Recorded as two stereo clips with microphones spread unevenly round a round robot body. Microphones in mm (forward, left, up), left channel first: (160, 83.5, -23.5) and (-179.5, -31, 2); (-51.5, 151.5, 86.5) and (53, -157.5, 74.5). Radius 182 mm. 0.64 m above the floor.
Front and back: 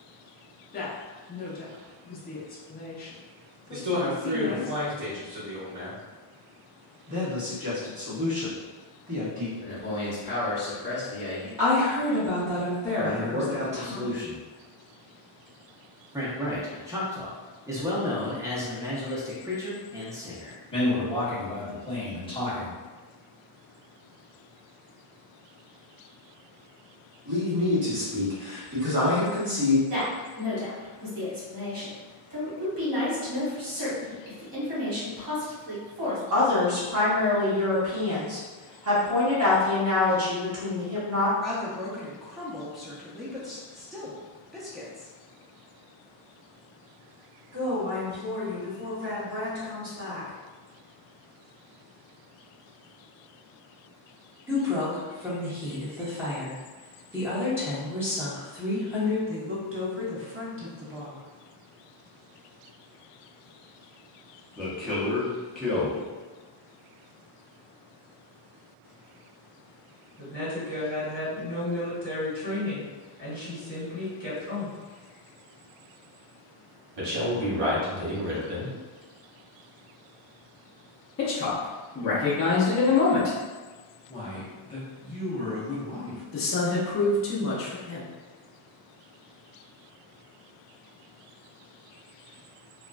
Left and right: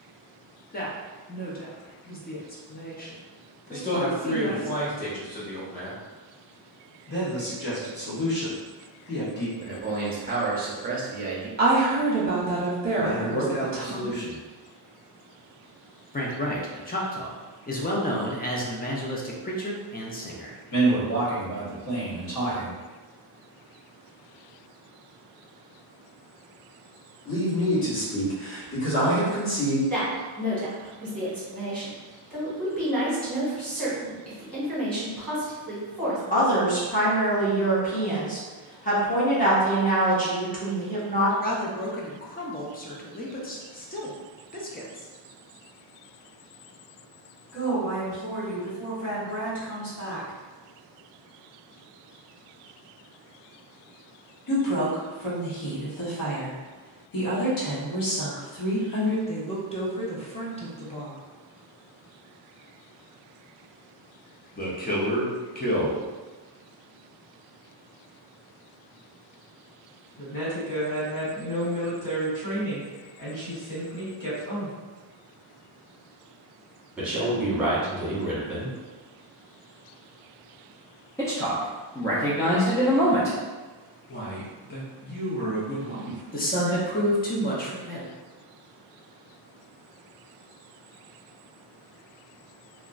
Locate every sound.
0.7 s a woman speaking: 60° left, 0.7 m
3.7 s a man speaking: 170° left, 1.0 m
7.1 s a man speaking: 140° left, 1.2 m
9.6 s a man speaking: 35° right, 0.7 m
11.6 s a woman speaking: 80° right, 0.9 m
13.0 s a man speaking: 110° left, 0.8 m
16.1 s a man speaking: 120° left, 0.5 m
20.7 s a man speaking: 90° left, 1.4 m
27.2 s a man speaking: 145° left, 1.4 m
29.9 s a woman speaking: 165° right, 1.4 m
36.3 s a woman speaking: 165° left, 1.0 m
41.4 s a woman speaking: 100° left, 0.5 m
47.5 s a woman speaking: 135° left, 1.8 m
54.5 s a woman speaking: 115° left, 1.1 m
59.3 s a woman speaking: 170° left, 0.7 m
64.5 s a man speaking: 95° left, 0.7 m
70.2 s a woman speaking: 135° left, 1.7 m
77.0 s a man speaking: 155° right, 1.1 m
81.2 s a man speaking: 30° left, 0.6 m
84.1 s a man speaking: 75° left, 0.7 m
86.3 s a woman speaking: 50° left, 0.7 m